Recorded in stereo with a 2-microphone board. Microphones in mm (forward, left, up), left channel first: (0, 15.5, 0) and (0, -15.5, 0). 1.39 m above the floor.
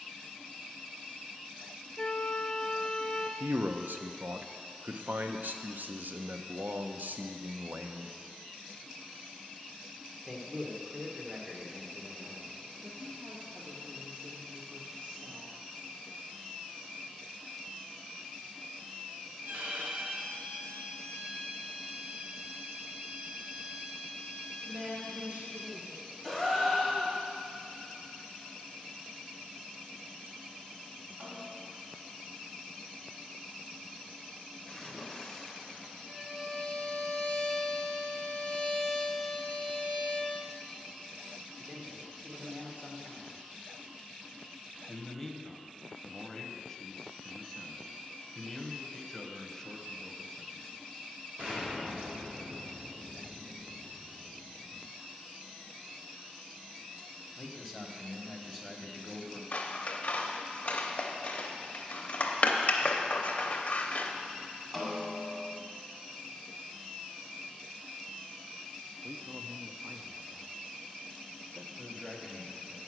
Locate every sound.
2.0 s a flute: 20° left (ahead or behind), 0.7 m
3.4 s a man speaking: 80° right, 0.5 m
10.2 s a man speaking: 15° right (ahead or behind), 1.1 m
12.8 s a woman speaking: 90° right, 1.7 m
19.4 s a violin: 65° right (ahead or behind), 1.0 m
24.6 s a woman speaking: 80° right, 3 m
26.2 s a gasp: 5° right (ahead or behind), 3 m
31.2 s a snare drum: 55° right (ahead or behind), 1.7 m
34.7 s a splash: 10° left (ahead or behind), 0.7 m
36.0 s a violin: 35° right (ahead or behind), 2.5 m
41.6 s a man speaking: 60° right (ahead or behind), 1.7 m
44.9 s a man speaking: 5° left (ahead or behind), 1.0 m
51.4 s an explosion: 45° right (ahead or behind), 3 m
57.4 s a man speaking: 5° right (ahead or behind), 0.9 m
59.5 s scissors: 45° left (ahead or behind), 0.6 m
64.7 s a snare drum: 5° right (ahead or behind), 1.9 m
69.0 s a man speaking: 55° right (ahead or behind), 0.5 m
71.8 s a man speaking: 30° right (ahead or behind), 1.2 m